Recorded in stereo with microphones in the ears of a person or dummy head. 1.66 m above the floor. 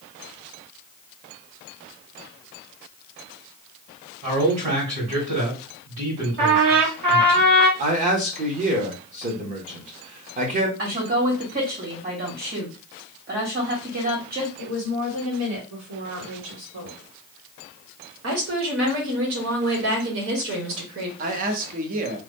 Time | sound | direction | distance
4.2 | a man speaking | 50° right (ahead or behind) | 1.7 m
6.4 | a trumpet | 60° right (ahead or behind) | 1.5 m
7.8 | a man speaking | 40° right (ahead or behind) | 0.9 m
10.8 | a woman speaking | 50° right (ahead or behind) | 1.9 m
14.6 | a woman speaking | 85° right | 1.9 m
18.2 | a woman speaking | 70° right (ahead or behind) | 1.2 m
21.2 | a man speaking | 45° right (ahead or behind) | 0.7 m